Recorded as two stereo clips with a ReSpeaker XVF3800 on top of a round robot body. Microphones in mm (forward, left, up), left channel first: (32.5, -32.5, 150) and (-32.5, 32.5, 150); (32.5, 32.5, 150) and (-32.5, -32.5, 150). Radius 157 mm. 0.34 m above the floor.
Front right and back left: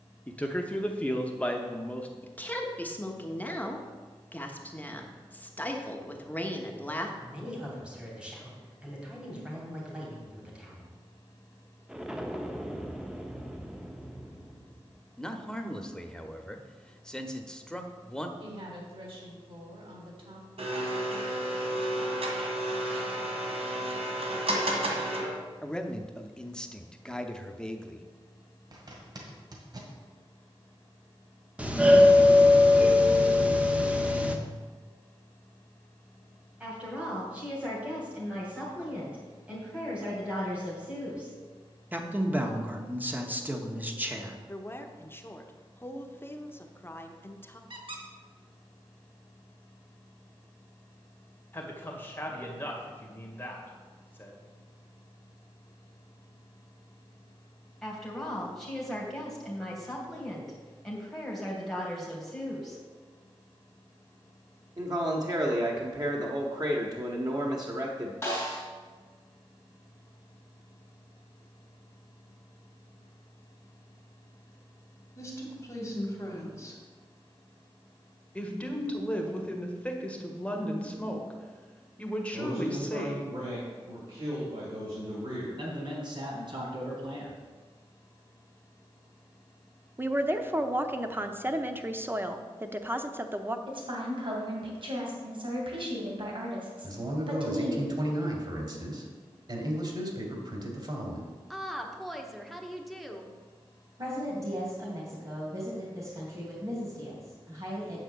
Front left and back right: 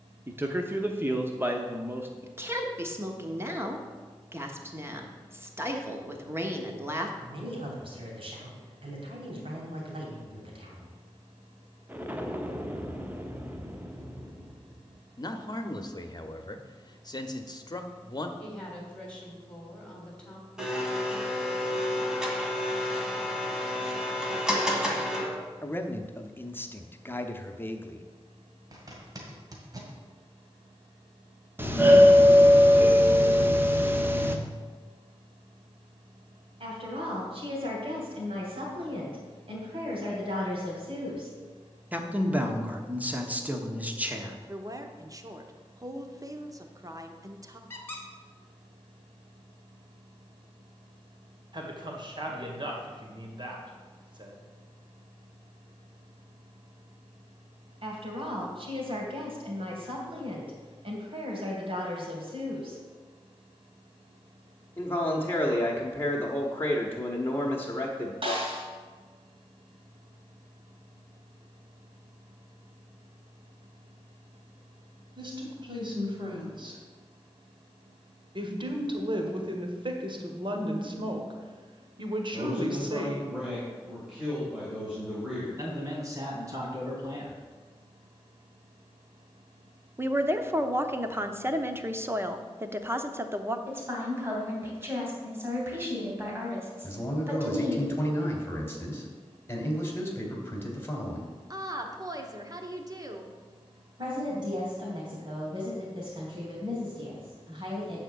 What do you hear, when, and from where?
0.3 s a man speaking: 105° right, 1.0 m
2.2 s a woman speaking: 100° right, 1.5 m
7.2 s a man speaking: 145° right, 3 m
11.9 s an explosion: 155° right, 1.2 m
15.2 s a man speaking: 35° left, 1.0 m
18.4 s a woman speaking: 125° left, 3 m
20.6 s a blender: 140° left, 1.7 m
25.6 s a man speaking: 25° left, 1.0 m
28.7 s a zipper: straight behind, 2 m
31.6 s a doorbell: 165° right, 1.3 m
36.6 s a woman speaking: 150° right, 2.5 m
41.9 s a man speaking: 175° left, 1.4 m
44.5 s a woman speaking: 100° right, 1.1 m
47.7 s a squeak: 110° left, 1.6 m
51.5 s a man speaking: 110° right, 2.5 m
57.8 s a woman speaking: 130° right, 3 m
64.8 s a man speaking: 105° left, 1.2 m
68.2 s a snare drum: 110° right, 3.5 m
75.2 s a woman speaking: 105° right, 2.5 m
78.3 s a woman speaking: 120° right, 1.7 m
82.3 s a man speaking: 145° left, 3 m
85.6 s a man speaking: 170° left, 3 m
90.0 s a woman speaking: 175° right, 1.0 m
93.7 s a woman speaking: 160° left, 3 m
96.8 s a man speaking: 105° left, 2.5 m
101.5 s a woman speaking: 135° right, 1.4 m
104.0 s a woman speaking: 175° right, 3 m